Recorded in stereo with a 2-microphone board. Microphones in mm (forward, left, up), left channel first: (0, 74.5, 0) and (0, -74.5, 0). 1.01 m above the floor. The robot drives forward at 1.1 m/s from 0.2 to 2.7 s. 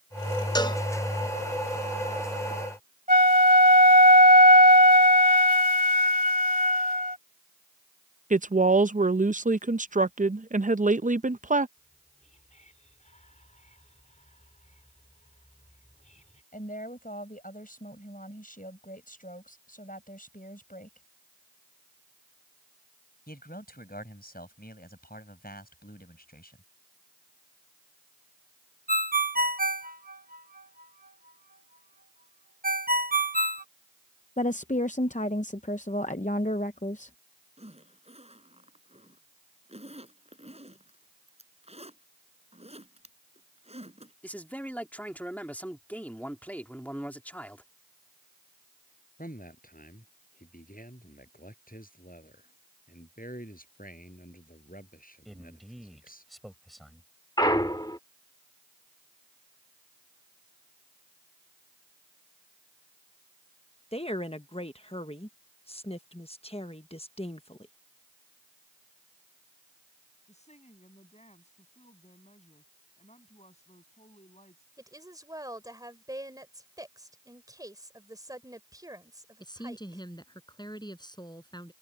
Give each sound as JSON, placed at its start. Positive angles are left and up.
{"t": 0.6, "sound": "a cowbell", "side_deg": 30}
{"t": 3.1, "sound": "a flute", "side_deg": -65}
{"t": 8.3, "sound": "a woman speaking", "side_deg": -55}
{"t": 11.8, "sound": "whispering", "side_deg": 55}
{"t": 16.5, "sound": "a woman speaking", "side_deg": 65}
{"t": 23.3, "sound": "a man speaking", "side_deg": 80}
{"t": 28.9, "sound": "a ringtone", "side_deg": -65}
{"t": 34.4, "sound": "a woman speaking", "side_deg": 55}
{"t": 37.6, "sound": "a zipper", "side_deg": -45}
{"t": 44.2, "sound": "a man speaking", "side_deg": 10}
{"t": 49.2, "sound": "a man speaking", "side_deg": 65}
{"t": 55.2, "sound": "a man speaking", "side_deg": 0}
{"t": 57.4, "sound": "a clunk", "side_deg": 30}
{"t": 63.9, "sound": "a woman speaking", "side_deg": 40}
{"t": 70.3, "sound": "a woman speaking", "side_deg": 50}
{"t": 74.8, "sound": "a woman speaking", "side_deg": -25}
{"t": 79.4, "sound": "a woman speaking", "side_deg": 30}